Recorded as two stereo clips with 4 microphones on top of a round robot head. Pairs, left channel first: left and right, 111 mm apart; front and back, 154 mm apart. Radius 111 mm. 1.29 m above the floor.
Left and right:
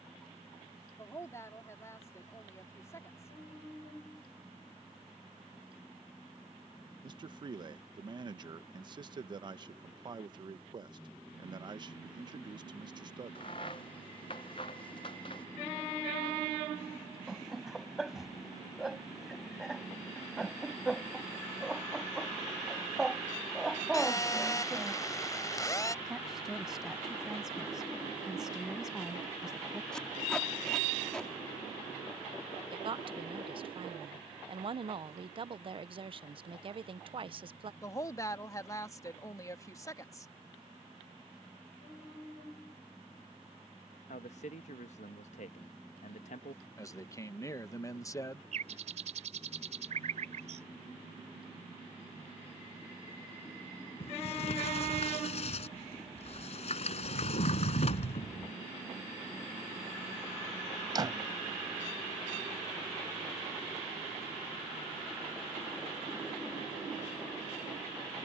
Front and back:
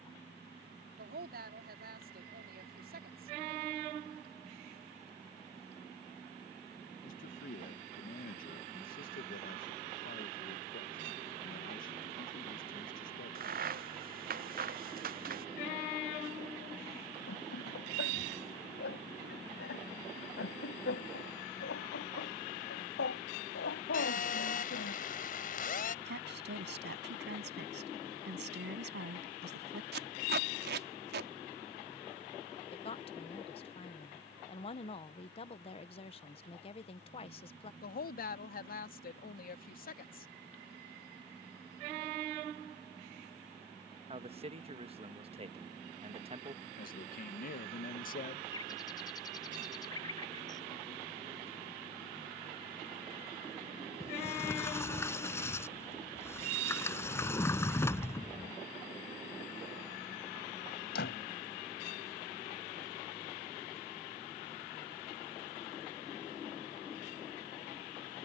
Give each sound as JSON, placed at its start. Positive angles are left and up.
{"t": 1.0, "sound": "a woman speaking", "azimuth_deg": 165}
{"t": 7.0, "sound": "a man speaking", "azimuth_deg": -40}
{"t": 13.3, "sound": "a crack", "azimuth_deg": 150}
{"t": 17.3, "sound": "laughter", "azimuth_deg": 0}
{"t": 23.9, "sound": "a phone buzzing", "azimuth_deg": 30}
{"t": 26.1, "sound": "a woman speaking", "azimuth_deg": -175}
{"t": 29.9, "sound": "tape being pulled", "azimuth_deg": 175}
{"t": 32.7, "sound": "a woman speaking", "azimuth_deg": -50}
{"t": 37.8, "sound": "a woman speaking", "azimuth_deg": 30}
{"t": 44.1, "sound": "a man speaking", "azimuth_deg": 130}
{"t": 46.8, "sound": "a man speaking", "azimuth_deg": 30}
{"t": 48.5, "sound": "a bird", "azimuth_deg": -70}
{"t": 54.0, "sound": "a sliding door", "azimuth_deg": 75}
{"t": 61.0, "sound": "a door slam", "azimuth_deg": -35}